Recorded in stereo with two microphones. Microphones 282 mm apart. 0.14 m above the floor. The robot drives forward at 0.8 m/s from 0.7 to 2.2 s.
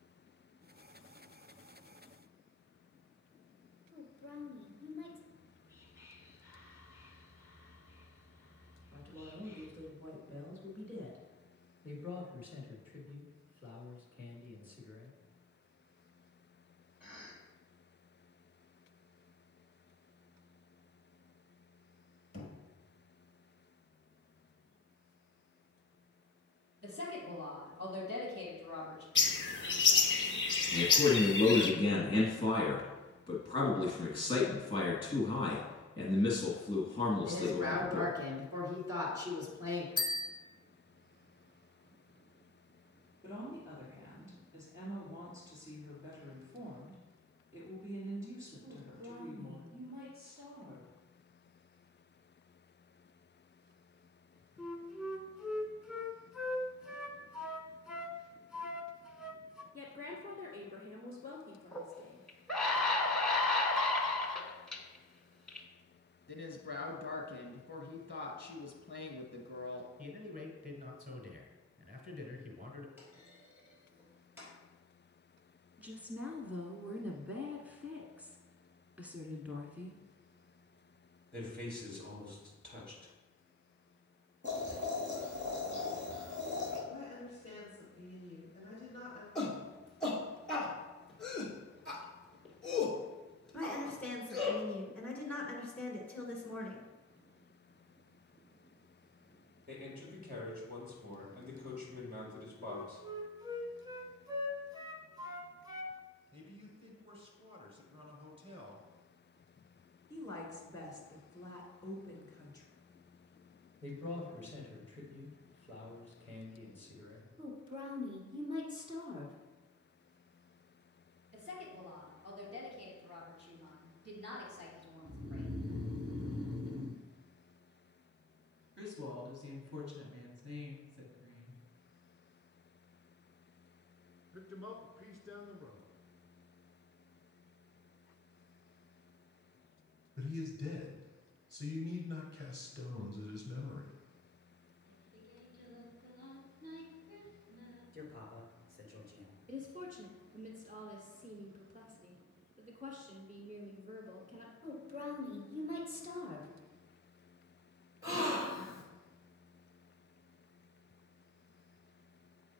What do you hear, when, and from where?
3.9 s a woman speaking: 35° right (ahead or behind), 1.6 m
5.3 s whispering: 10° right (ahead or behind), 1.2 m
8.9 s a woman speaking: 5° left (ahead or behind), 1.8 m
11.8 s a man speaking: 5° right (ahead or behind), 1.9 m
17.0 s a cough: 5° right (ahead or behind), 3 m
22.3 s knocking: 30° left (ahead or behind), 1.3 m
26.8 s a woman speaking: 40° right (ahead or behind), 3 m
29.1 s a bird: 45° left (ahead or behind), 0.8 m
30.7 s a man speaking: 20° left (ahead or behind), 1.6 m
37.2 s a woman speaking: 10° right (ahead or behind), 1.9 m
40.0 s a bell: 15° right (ahead or behind), 0.6 m
43.2 s a woman speaking: 10° right (ahead or behind), 2.5 m
48.6 s a woman speaking: 35° right (ahead or behind), 2 m
54.6 s a flute: 5° right (ahead or behind), 0.6 m
59.7 s a woman speaking: 35° right (ahead or behind), 1.5 m
61.7 s a scream: centre (ahead or behind), 1.2 m
66.3 s a woman speaking: 35° left (ahead or behind), 1.2 m
70.0 s a man speaking: 30° right (ahead or behind), 1.2 m
73.0 s a clunk: 5° right (ahead or behind), 3 m
75.8 s a woman speaking: 5° right (ahead or behind), 1.1 m
81.3 s a man speaking: 5° left (ahead or behind), 2.5 m
84.4 s boiling: 40° right (ahead or behind), 3 m
86.9 s a woman speaking: 20° left (ahead or behind), 2.0 m
89.3 s a shout: centre (ahead or behind), 2 m
93.5 s a woman speaking: 5° left (ahead or behind), 1.4 m
99.7 s a man speaking: 35° right (ahead or behind), 2.5 m
102.7 s a flute: 15° right (ahead or behind), 0.8 m
106.3 s a man speaking: 20° right (ahead or behind), 1.4 m
110.1 s a woman speaking: 15° left (ahead or behind), 1.5 m
113.8 s a man speaking: 5° left (ahead or behind), 2 m
117.4 s a woman speaking: 20° right (ahead or behind), 1.9 m
121.3 s a woman speaking: 40° right (ahead or behind), 2.5 m
125.0 s snoring: 60° right (ahead or behind), 0.9 m
128.8 s a woman speaking: 45° right (ahead or behind), 1.8 m
134.3 s a man speaking: 10° right (ahead or behind), 1.3 m
140.2 s a man speaking: 40° right (ahead or behind), 1.3 m
144.9 s singing: 35° right (ahead or behind), 2.0 m
147.9 s a man speaking: 35° right (ahead or behind), 1.7 m
149.5 s a woman speaking: 30° right (ahead or behind), 1.2 m
154.6 s a woman speaking: 35° right (ahead or behind), 1.7 m
158.0 s a gasp: 10° right (ahead or behind), 1.8 m